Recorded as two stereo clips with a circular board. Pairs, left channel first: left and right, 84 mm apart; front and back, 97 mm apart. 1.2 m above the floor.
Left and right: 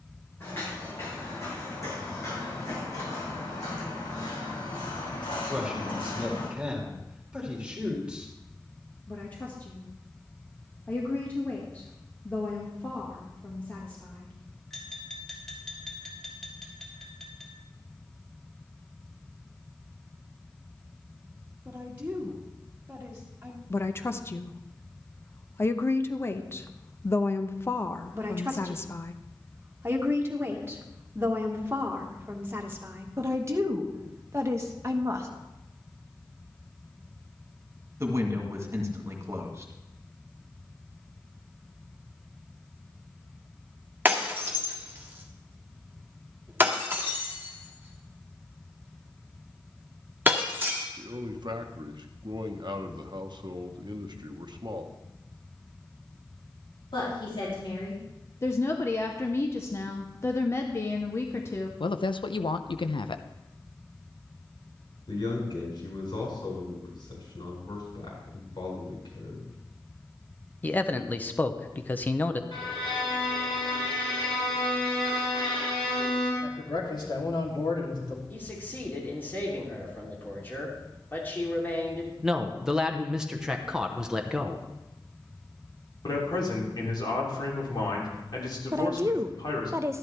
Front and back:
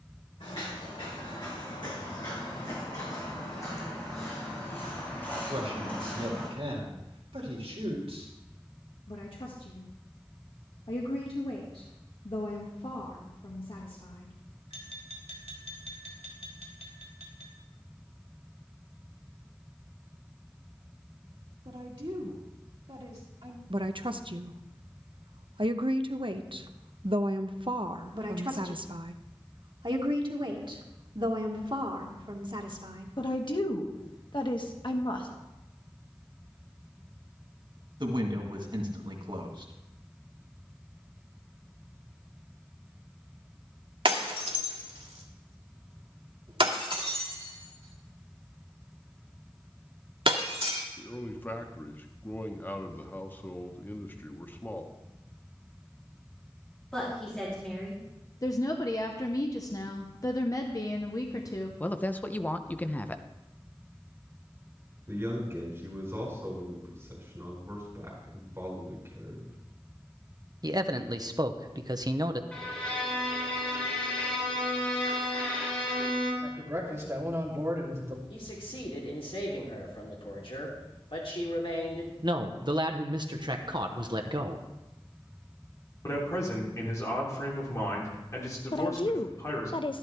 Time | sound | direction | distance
0.4 | footsteps | 30° left | 7 m
5.5 | a man speaking | 165° right | 2.5 m
9.1 | a woman speaking | 20° left | 1.7 m
14.7 | tapping | 5° left | 2 m
21.6 | a woman speaking | 160° right | 1.7 m
23.7 | a woman speaking | 150° left | 0.7 m
28.1 | a woman speaking | 150° right | 1.6 m
33.2 | a woman speaking | 35° right | 1.3 m
38.0 | a woman speaking | 145° right | 2.0 m
44.0 | breaking glass | 155° right | 1.6 m
51.0 | a man speaking | 70° right | 1.0 m
56.9 | a woman speaking | 80° left | 3 m
58.4 | a woman speaking | 40° left | 0.8 m
61.8 | a woman speaking | 75° left | 0.5 m
65.1 | a man speaking | 115° left | 5.5 m
70.6 | a man speaking | 150° left | 0.7 m
72.5 | a violin | 75° left | 3.5 m
76.4 | a man speaking | 120° left | 3 m
78.3 | a man speaking | 25° left | 3.5 m
82.2 | a man speaking | 170° right | 0.9 m
86.0 | a man speaking | 55° left | 3 m
88.7 | a woman speaking | 30° right | 0.6 m